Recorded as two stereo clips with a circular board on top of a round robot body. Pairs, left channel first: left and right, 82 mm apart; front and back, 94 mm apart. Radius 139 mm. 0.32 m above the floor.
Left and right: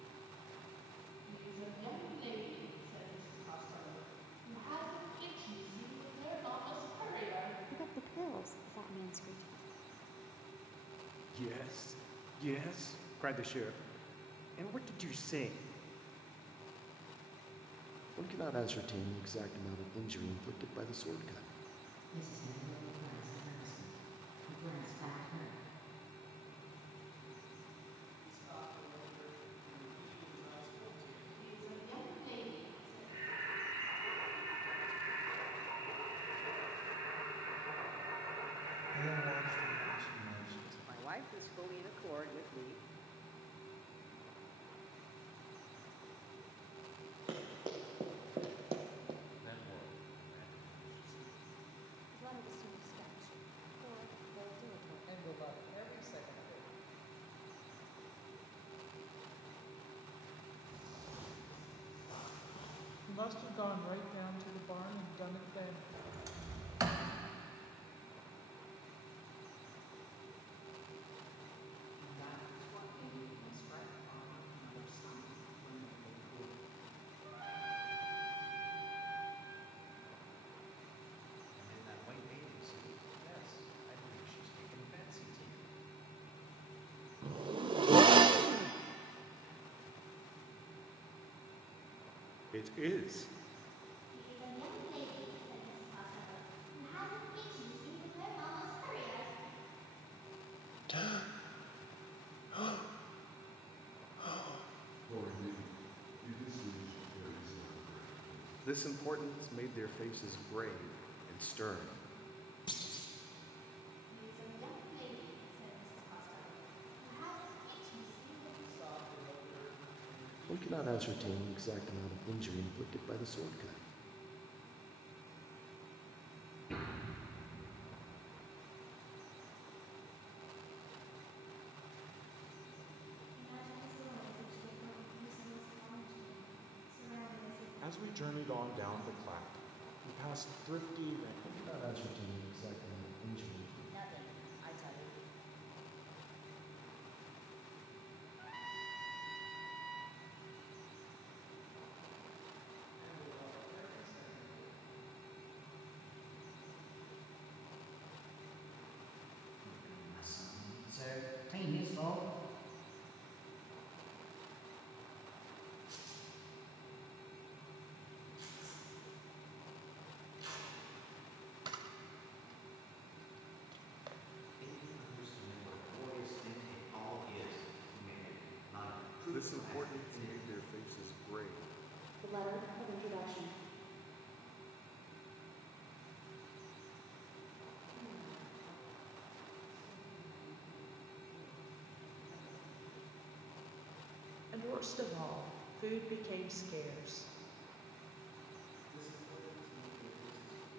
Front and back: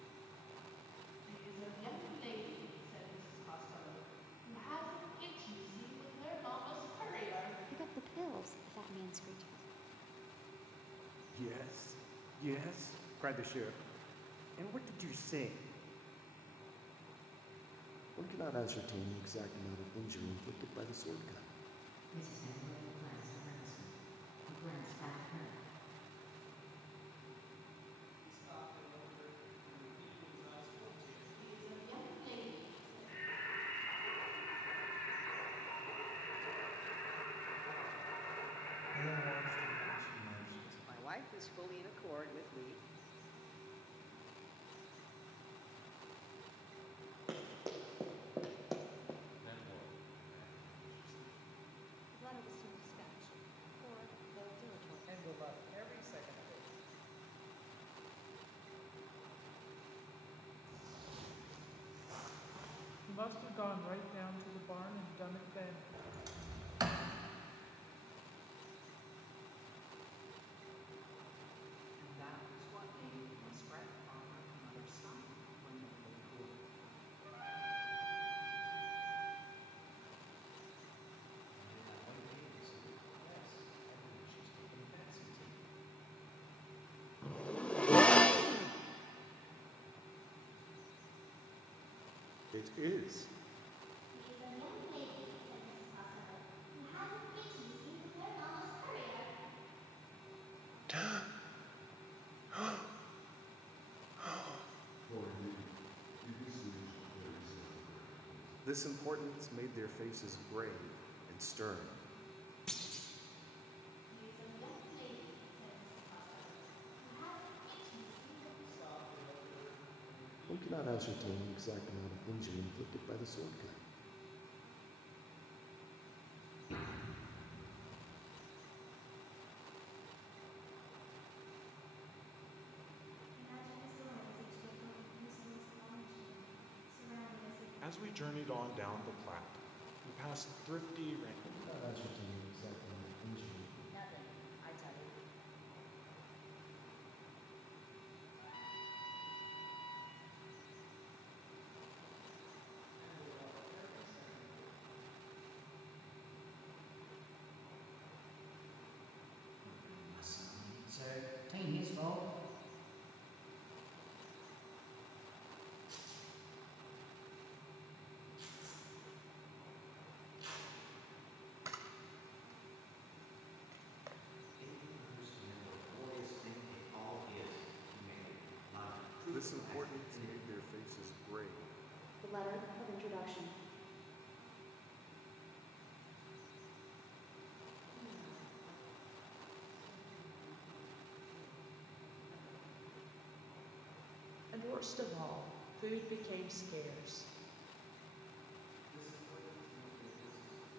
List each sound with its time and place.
1.3 s a woman speaking: 80° right, 4.5 m
7.7 s a woman speaking: 105° left, 0.9 m
11.3 s a man speaking: 160° left, 1.1 m
18.2 s a man speaking: 20° left, 1.3 m
22.1 s a woman speaking: 65° right, 5.5 m
28.2 s a man speaking: 135° right, 4.5 m
31.4 s a woman speaking: 150° left, 4.5 m
33.1 s singing: 65° right, 8 m
38.9 s a man speaking: 55° right, 2.5 m
40.9 s a man speaking: 75° right, 1.1 m
47.3 s running footsteps: 130° right, 2.5 m; by 49.2 s 65° right, 1.2 m
49.4 s a man speaking: 45° left, 2.5 m
52.1 s a woman speaking: 80° right, 1.5 m
55.1 s a woman speaking: 120° left, 1.8 m
60.7 s footsteps: 120° right, 1.0 m; by 63.0 s 115° left, 2 m
63.1 s a woman speaking: 60° left, 1.7 m
65.9 s a sliding door: 135° right, 1.6 m
72.0 s a woman speaking: 100° left, 2.5 m
77.2 s a trumpet: 125° right, 2.5 m
81.6 s a man speaking: 10° right, 3 m
87.2 s a zipper: 80° right, 0.7 m
92.5 s a man speaking: 175° left, 1.1 m
94.1 s a woman speaking: 170° right, 4 m
100.9 s a gasp: 100° left, 0.7 m
105.1 s a man speaking: 50° right, 6 m
108.7 s a man speaking: 150° left, 1.2 m
112.7 s a clunk: 80° left, 1.6 m
114.1 s a woman speaking: 40° right, 4.5 m
118.6 s a man speaking: 25° right, 2 m
120.5 s a man speaking: 10° left, 1.1 m
126.7 s an explosion: 5° left, 8 m
133.4 s a woman speaking: 125° right, 6.5 m
137.8 s a man speaking: 95° right, 1.5 m
141.4 s a man speaking: 15° right, 2 m
143.9 s a woman speaking: 50° right, 2.5 m
148.4 s a trumpet: 5° left, 1.1 m
153.0 s a woman speaking: 150° right, 7.5 m
159.6 s a man speaking: 160° left, 3 m
165.9 s tearing paper: 135° right, 3.5 m
171.7 s a camera shutter: 120° right, 0.8 m
174.6 s a man speaking: 165° right, 6 m
179.3 s a man speaking: 135° left, 1.2 m
182.2 s a woman speaking: 95° right, 1.8 m
187.9 s a woman speaking: 140° right, 4.5 m
194.5 s a woman speaking: 135° right, 1.7 m
198.9 s a man speaking: 75° right, 5.5 m